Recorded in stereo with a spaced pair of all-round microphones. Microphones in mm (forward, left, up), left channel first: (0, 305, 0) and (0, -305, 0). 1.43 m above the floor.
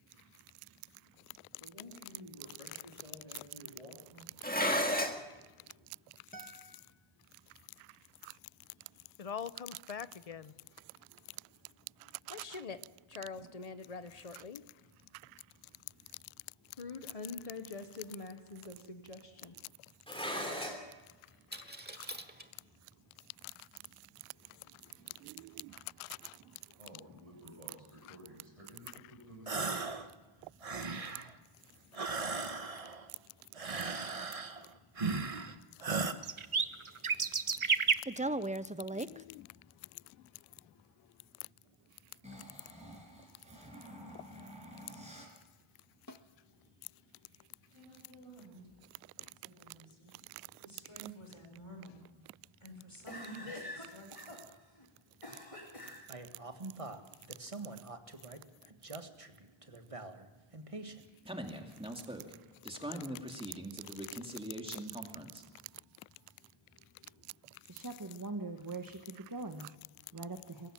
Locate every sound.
1.6 s a man speaking: 80° left, 4 m
4.4 s dishes clattering: 15° left (ahead or behind), 1.5 m
6.3 s a guitar: 15° left (ahead or behind), 1.4 m
9.2 s a woman speaking: 70° left (ahead or behind), 0.7 m
12.3 s a woman speaking: 85° left, 0.9 m
16.8 s a woman speaking: 70° left (ahead or behind), 1.3 m
20.1 s dishes clattering: 10° left (ahead or behind), 3 m
21.5 s a dropped coin: 15° right (ahead or behind), 1.1 m
26.8 s a man speaking: 80° right, 7.5 m
29.5 s a gasp: 65° right (ahead or behind), 1.1 m
36.2 s a bird: 55° right (ahead or behind), 0.7 m
38.0 s a woman speaking: 10° right (ahead or behind), 0.6 m
42.2 s snoring: 10° right (ahead or behind), 4 m
46.1 s a snare drum: 35° left (ahead or behind), 1.2 m
47.7 s a woman speaking: 50° right (ahead or behind), 6.5 m
50.6 s a woman speaking: 55° left (ahead or behind), 5.5 m
53.1 s a cough: 60° left (ahead or behind), 2.5 m
56.1 s a man speaking: 65° right (ahead or behind), 1.7 m
61.2 s a man speaking: 10° right (ahead or behind), 2.5 m
67.7 s a woman speaking: 35° right (ahead or behind), 1.1 m